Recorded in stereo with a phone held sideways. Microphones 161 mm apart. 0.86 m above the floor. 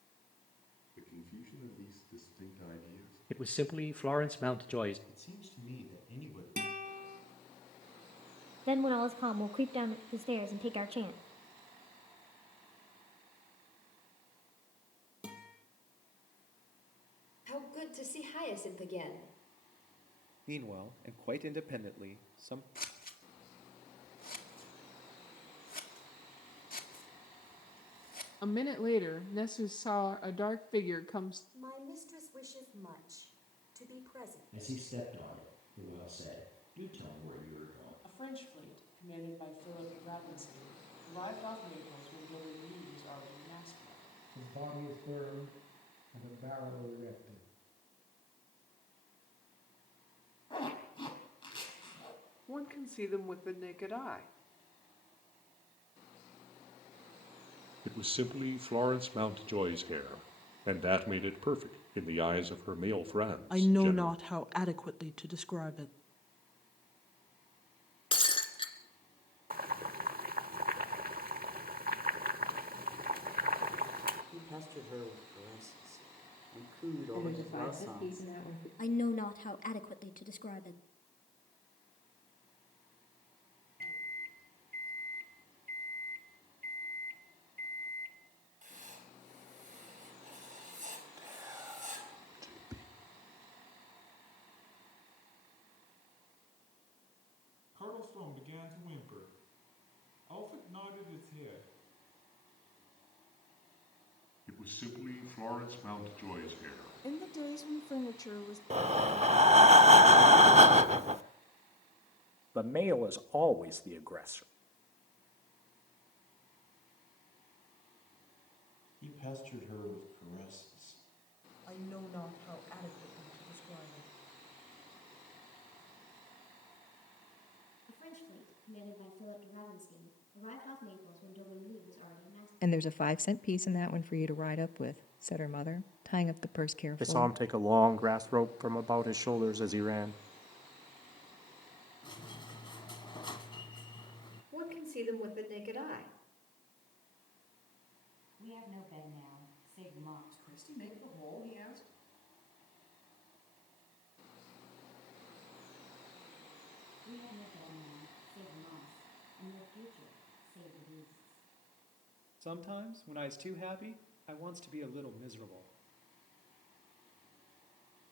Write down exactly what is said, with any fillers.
The confusion of these distinct ideas. It was simply Florence Mountjoy's. It seems to me that anybody. Then when all is calm, we'll creep down the stairs and take our chance. How good to see Hyacinth again. Meanwhile, and quite independently, some... A minute later, Nessus saw a dark figure come... My mistress wishes much to be present. As he stepped on it, the whale said, "Do tell me where you are going." A French fleet, commanded by Philip Ravenstein, arrived off Naples when Gilbert Lee was already massacred. His body is burned and a barrow erected. One can see them with the naked eye. It was simply Florence Mountjoy's hair, and that made it perfect in the eyes of her male friends. I know generally. Not how adequately to describe it. He pestered her with caresses and cooed over his love songs. I know not how adequately to describe it. Cardlestone began to whimper. Alfred nodded his head. It was simply Florence Mountjoy's hair. In the days when furniture was... The male is always the aggressor. He pestered her with caresses. I know not how adequately to describe it. The French fleet, commanded by Philip Ravenstein, arrived off Naples when Gilbert Lee was already massacred. And there's a five-cent piece in that one for you to ride up with, said her mother, tying up the purse carefully. They saw him take a long grass rope from about his shoulders as he ran. One can see them with the naked eye. We have no bed now, save the mops. Christy make the hole, he asked. We have no bed now, save the mops, and no future, save the beasts. Sometimes, when I was too happy, I wants to be a little miserable.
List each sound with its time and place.
1.0 s a man speaking: 80° left, 8 m
3.3 s a man speaking: 10° left (ahead or behind), 0.9 m
5.1 s a man speaking: 45° left (ahead or behind), 6 m
6.6 s a guitar: 60° right (ahead or behind), 3 m
8.7 s a woman speaking: 40° right (ahead or behind), 1.1 m
15.2 s a guitar: 10° right (ahead or behind), 4.5 m
17.5 s a woman speaking: 60° left (ahead or behind), 3.5 m
20.5 s a man speaking: 65° right (ahead or behind), 0.9 m
22.8 s scissors: 70° left (ahead or behind), 2 m
28.4 s a woman speaking: 30° left (ahead or behind), 0.7 m
31.5 s a woman speaking: 25° right (ahead or behind), 3.5 m
34.5 s a man speaking: 70° right (ahead or behind), 7.5 m
38.0 s a woman speaking: 40° left (ahead or behind), 6.5 m
44.4 s a man speaking: 85° right, 4.5 m
50.5 s a zipper: 35° left (ahead or behind), 5.5 m
52.5 s a woman speaking: 5° left (ahead or behind), 1.8 m
57.9 s a man speaking: 35° right (ahead or behind), 1.1 m
63.5 s a woman speaking: 5° right (ahead or behind), 0.8 m
68.1 s breaking glass: 35° left (ahead or behind), 1.9 m
69.5 s boiling: 75° right (ahead or behind), 1.2 m
74.3 s a man speaking: 20° right (ahead or behind), 3 m
77.1 s a woman speaking: 65° left (ahead or behind), 2 m
78.8 s a woman speaking: 60° left (ahead or behind), 1.6 m
83.8 s a microwave: 75° right (ahead or behind), 1.6 m
88.6 s writing: 60° right (ahead or behind), 5 m
91.2 s whispering: 25° right (ahead or behind), 1.3 m
97.8 s a man speaking: 45° right (ahead or behind), 6.5 m
104.5 s a man speaking: 10° left (ahead or behind), 5 m
107.0 s a woman speaking: 25° left (ahead or behind), 1.4 m
108.7 s breathing: 45° right (ahead or behind), 0.7 m
112.5 s a man speaking: 15° right (ahead or behind), 1.1 m
119.0 s a man speaking: 55° left (ahead or behind), 6.5 m
121.7 s a woman speaking: 15° left (ahead or behind), 3.5 m
127.9 s a woman speaking: 55° left (ahead or behind), 8.5 m
132.6 s a woman speaking: 60° left (ahead or behind), 0.5 m
137.0 s a man speaking: 25° right (ahead or behind), 0.7 m
142.0 s a squeak: 30° left (ahead or behind), 1.5 m
144.5 s a woman speaking: 75° right (ahead or behind), 3.5 m
148.4 s a woman speaking: 50° right (ahead or behind), 8 m
150.3 s a man speaking: 75° left (ahead or behind), 6 m
157.1 s a woman speaking: 50° right (ahead or behind), 8.5 m
162.4 s a man speaking: 55° right (ahead or behind), 1.6 m